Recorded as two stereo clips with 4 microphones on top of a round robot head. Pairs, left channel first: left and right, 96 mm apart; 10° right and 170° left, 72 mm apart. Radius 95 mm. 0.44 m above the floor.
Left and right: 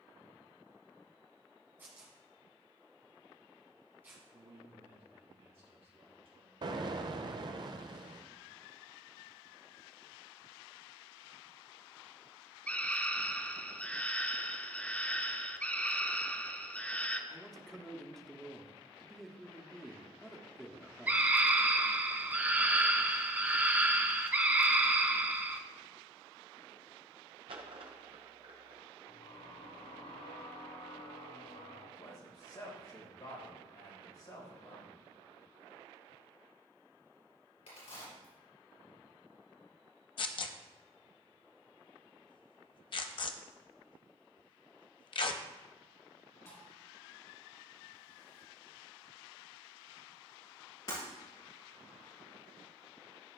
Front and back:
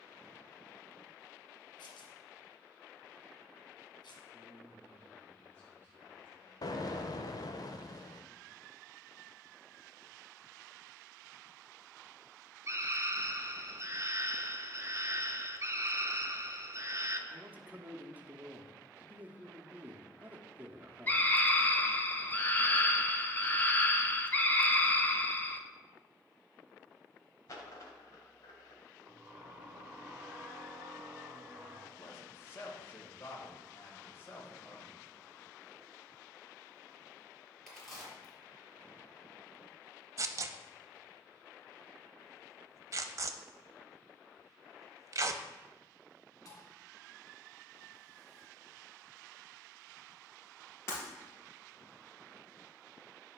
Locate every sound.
1.8 s tearing paper: 20° right, 1.8 m
4.3 s a man speaking: 75° right, 3 m
6.6 s an explosion: 45° right, 0.6 m
12.7 s a scream: 160° left, 0.9 m
17.3 s a man speaking: 170° left, 1.1 m
21.1 s a scream: 40° right, 1.0 m
27.5 s a dropped coin: 60° right, 1.3 m
29.1 s a squeak: 95° left, 2.0 m
32.0 s a man speaking: 45° left, 2.5 m
37.7 s a crack: 75° left, 4.5 m
40.2 s tearing paper: 125° left, 0.5 m
46.5 s a thud: 25° left, 3 m
50.9 s breaking glass: 40° left, 4 m